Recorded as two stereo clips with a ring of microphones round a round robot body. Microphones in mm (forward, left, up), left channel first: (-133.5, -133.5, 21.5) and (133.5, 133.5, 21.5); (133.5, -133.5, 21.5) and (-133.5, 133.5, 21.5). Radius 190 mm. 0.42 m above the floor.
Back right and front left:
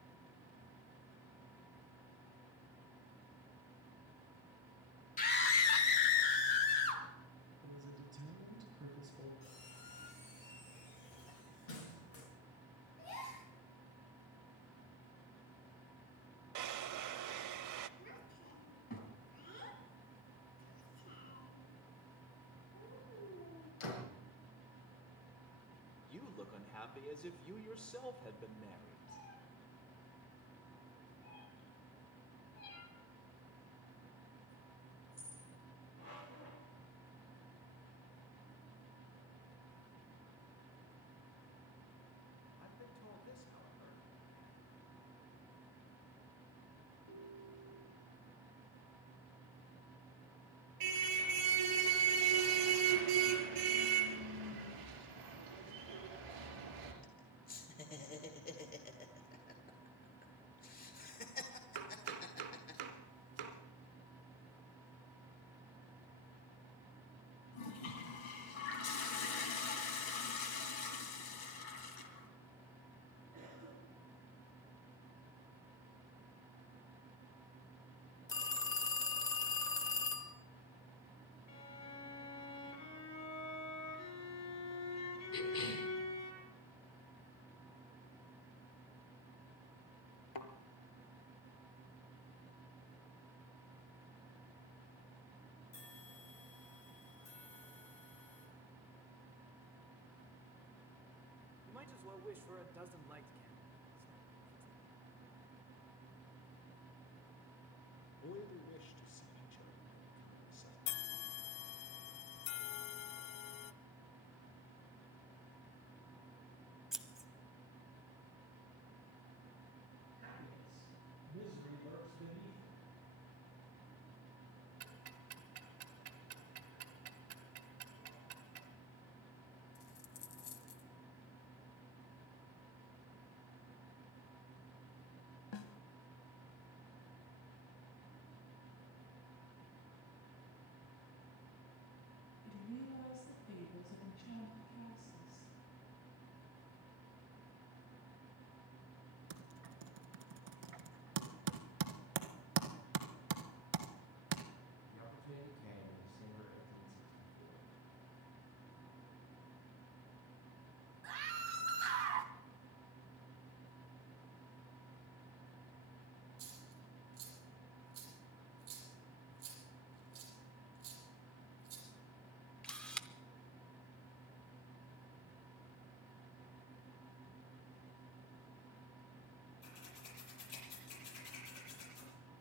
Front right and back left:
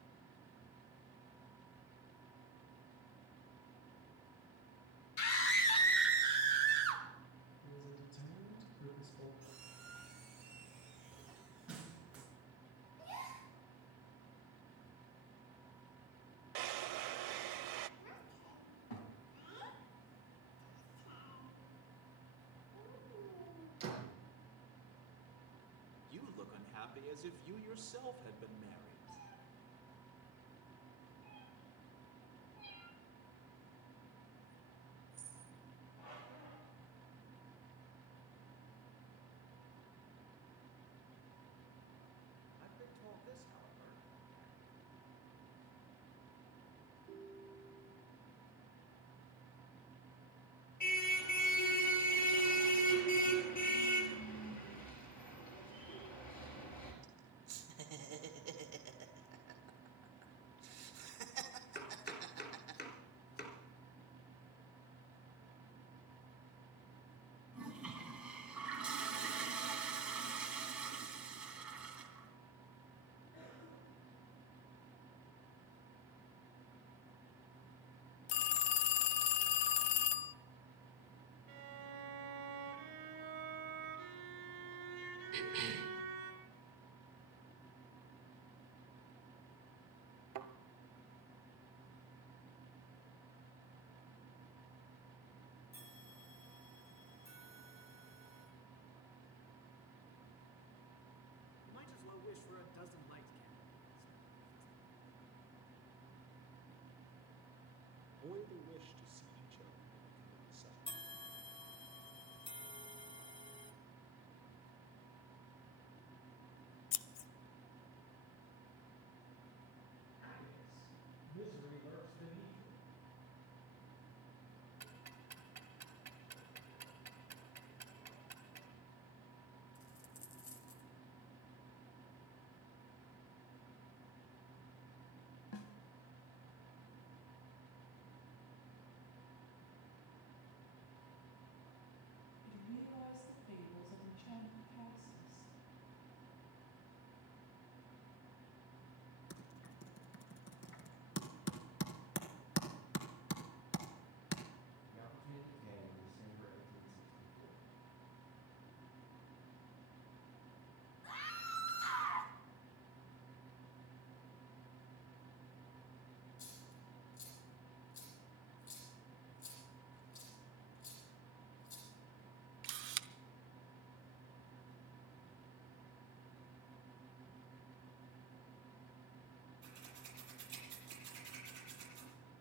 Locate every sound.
5.2 s a scream: 70° right, 1.1 m; by 7.0 s 170° right, 1.8 m
7.6 s a man speaking: 35° right, 7 m
9.4 s a squeak: 140° right, 3 m
13.0 s a gasp: 105° right, 7 m
16.6 s a drawer: 95° left, 0.7 m
18.0 s a child speaking: 65° right, 3 m
23.8 s a door slam: 150° right, 5.5 m
26.1 s a man speaking: 140° left, 1.3 m
29.1 s a cat meowing: 120° right, 8 m
36.0 s a squeak: 70° right, 5.5 m
42.6 s a man speaking: straight behind, 2 m
47.1 s a ringtone: 150° right, 6 m
50.8 s a car horn: 5° left, 4 m
57.0 s laughter: 165° left, 1.5 m
61.8 s chopping: 20° left, 2.5 m
67.5 s a toilet flushing: 140° right, 2.5 m
73.3 s a cough: 25° right, 7.5 m
78.3 s a phone ringing: 55° right, 0.6 m
81.5 s a violin: 175° left, 4 m
85.3 s a cough: 170° left, 4 m
90.3 s a thud: straight behind, 1.4 m
95.7 s a bell: 110° right, 6 m
101.7 s a man speaking: 35° right, 1.3 m
108.2 s a man speaking: 160° right, 1.2 m
110.9 s a bell: 125° right, 0.6 m
116.9 s scissors: 45° right, 0.6 m
120.2 s a man speaking: 25° right, 6 m
124.8 s ticking: 55° left, 2 m
129.8 s a dropped coin: 115° right, 1.4 m
135.5 s a snare drum: 95° right, 0.5 m
142.4 s a woman speaking: 70° right, 2.5 m
149.3 s typing on a keyboard: 15° left, 1.3 m
154.9 s a man speaking: 120° right, 4.5 m
161.0 s a scream: 30° left, 3 m
166.4 s a dropped coin: 5° left, 7.5 m
172.6 s a camera shutter: 140° left, 0.6 m
179.6 s scissors: 160° right, 8 m